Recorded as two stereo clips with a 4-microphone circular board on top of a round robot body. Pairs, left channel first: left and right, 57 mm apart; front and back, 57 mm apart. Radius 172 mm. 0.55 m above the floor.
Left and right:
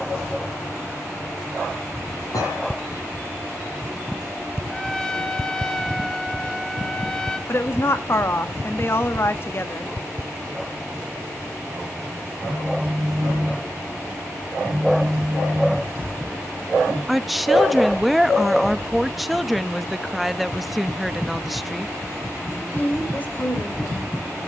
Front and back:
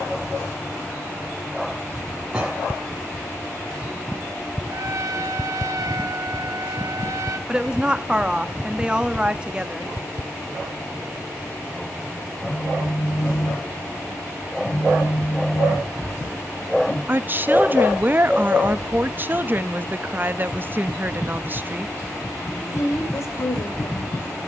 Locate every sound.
2.3 s a thud: 105° left, 9 m
4.7 s a trumpet: 170° left, 1.6 m
7.5 s a woman speaking: 110° left, 1.5 m
12.4 s a phone buzzing: 25° right, 6 m
17.1 s a woman speaking: straight behind, 1.1 m
22.7 s a woman speaking: 30° left, 4 m